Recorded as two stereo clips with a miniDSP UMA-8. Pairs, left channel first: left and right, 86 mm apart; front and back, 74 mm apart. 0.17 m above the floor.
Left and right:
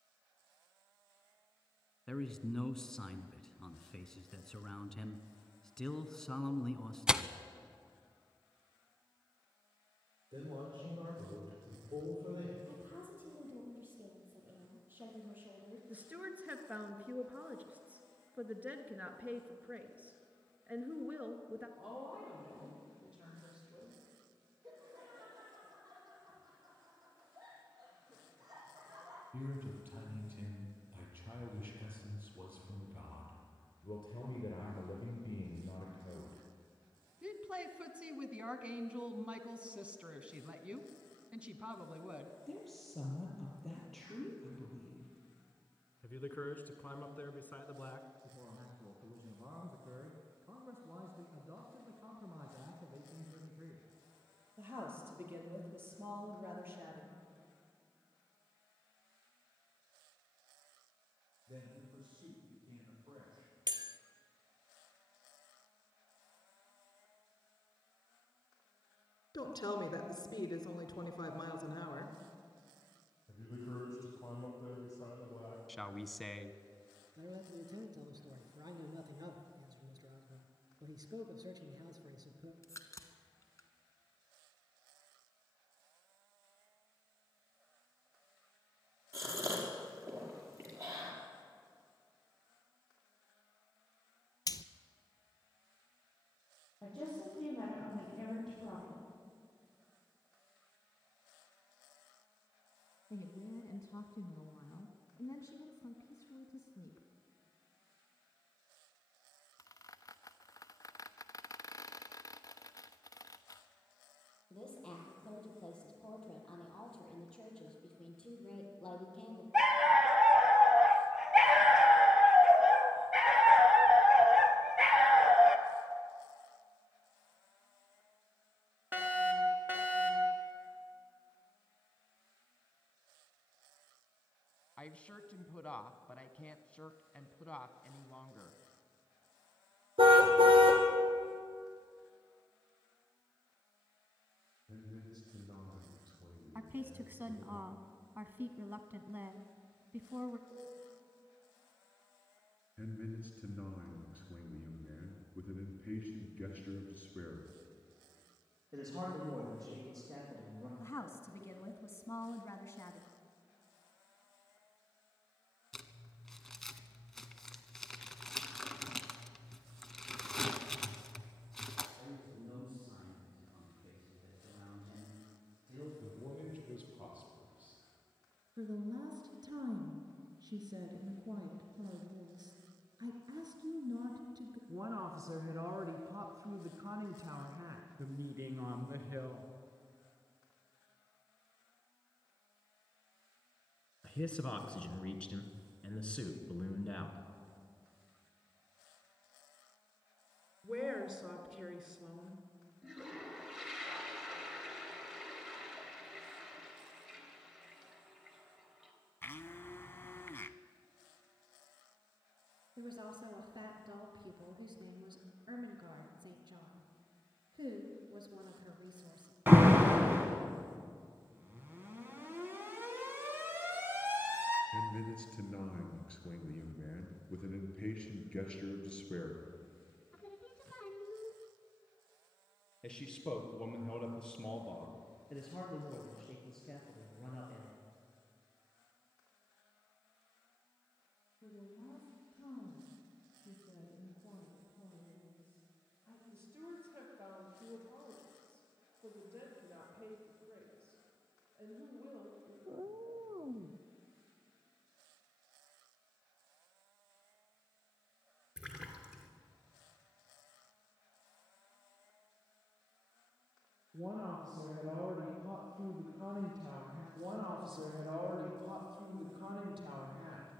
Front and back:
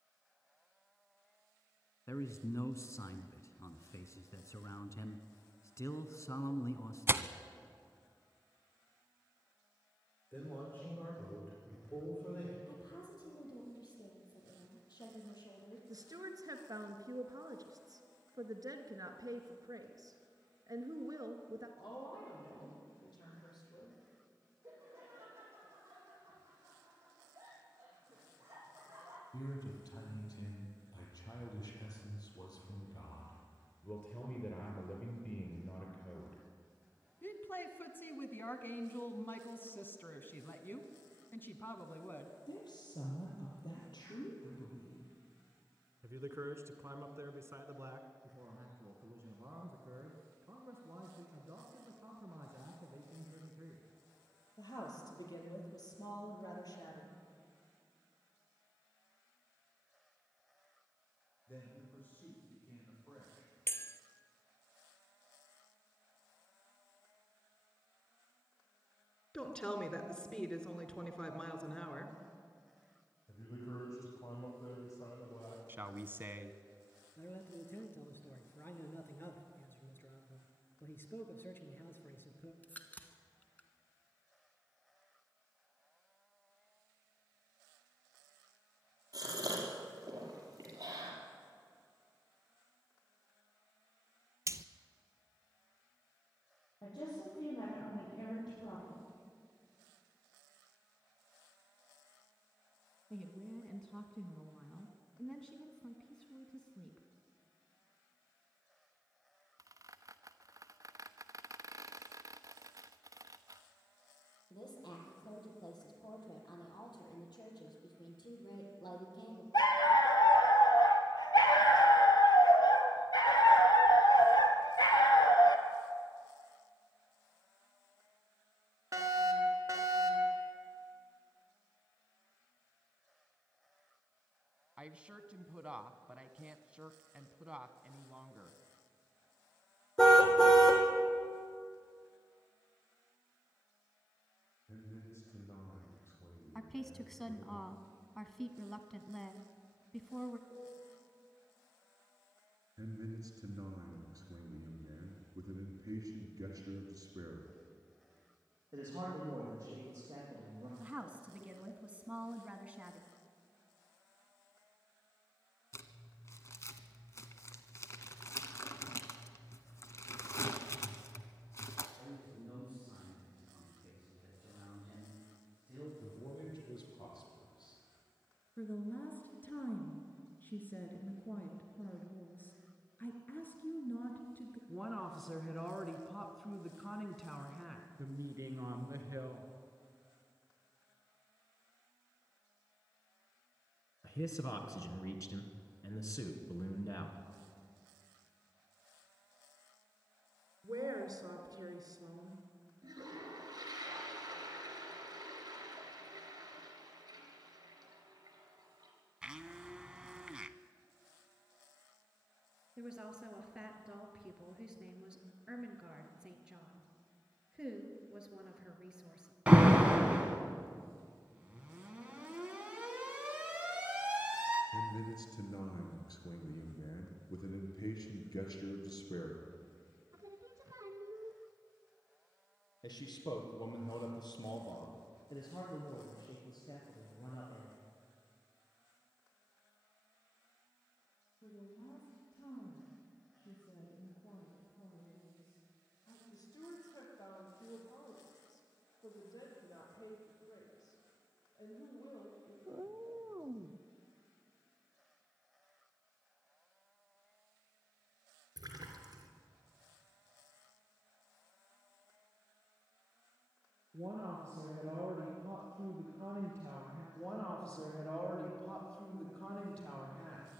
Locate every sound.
2.1 s a man speaking: 10° left, 1.3 m
7.1 s tearing paper: 165° right, 0.7 m
10.3 s a man speaking: 65° right, 10 m
12.7 s a woman speaking: 25° right, 4.5 m
15.9 s a woman speaking: 160° right, 2 m
21.8 s a woman speaking: 10° right, 8 m
24.6 s laughter: 125° right, 8 m
29.3 s a man speaking: 25° right, 5.5 m
33.8 s a man speaking: 55° left, 3.5 m
37.2 s a woman speaking: 25° right, 1.6 m
42.5 s a woman speaking: 5° left, 4 m
46.0 s a man speaking: 150° left, 1.9 m
48.2 s a man speaking: 135° right, 2.5 m
54.6 s a woman speaking: 25° right, 4.5 m
61.5 s a man speaking: 65° right, 7.5 m
63.7 s a bell: 55° right, 0.6 m
69.3 s a woman speaking: 75° left, 2 m
73.3 s a man speaking: 40° left, 8.5 m
75.7 s a man speaking: straight behind, 1.1 m
77.2 s a man speaking: 55° right, 2.5 m
82.6 s a crack: 60° left, 1.5 m
89.1 s a gasp: 145° right, 5 m
94.5 s frying: 135° left, 0.7 m
96.8 s a woman speaking: 5° left, 7 m
103.1 s a woman speaking: 75° left, 1.6 m
109.6 s a squeak: 140° left, 1.0 m
114.5 s a woman speaking: 10° left, 5.5 m
119.5 s a dog barking: 5° right, 1.6 m
128.9 s a fire alarm: 150° right, 3.5 m
134.8 s a woman speaking: 135° left, 1.0 m
140.0 s a car horn: 85° right, 3 m
144.7 s a man speaking: 55° right, 6.5 m
146.6 s a woman speaking: 80° right, 1.0 m
150.5 s a piano: 105° right, 5.5 m
152.8 s a man speaking: 160° right, 2.5 m
158.7 s a man speaking: 130° right, 6 m
160.8 s a woman speaking: 120° left, 1.5 m
165.7 s crumpling: 10° left, 1.1 m
172.0 s a man speaking: 110° right, 9.5 m
176.0 s a man speaking: 20° right, 6 m
178.6 s a woman speaking: 65° right, 2.5 m
184.7 s a woman speaking: 90° right, 1.5 m
188.0 s a woman speaking: 140° right, 2 m
194.0 s a man speaking: 20° left, 2.5 m
200.6 s a woman speaking: 170° right, 3 m
202.8 s a toilet flushing: 170° right, 3 m
209.2 s a blender: 115° left, 0.7 m
212.8 s a woman speaking: 105° right, 3 m
219.5 s an alarm: 125° right, 2.5 m
224.7 s a man speaking: 15° left, 3 m
230.1 s singing: 160° left, 1.1 m
232.8 s a man speaking: 10° left, 3.5 m
235.3 s a man speaking: 5° left, 3.5 m
241.4 s a woman speaking: 15° left, 8 m
246.3 s a woman speaking: 30° right, 4.5 m
252.7 s a cat meowing: 120° right, 1.3 m
258.6 s a splash: 170° right, 2.5 m
263.9 s a woman speaking: 130° right, 4 m
267.1 s a woman speaking: 75° right, 5.5 m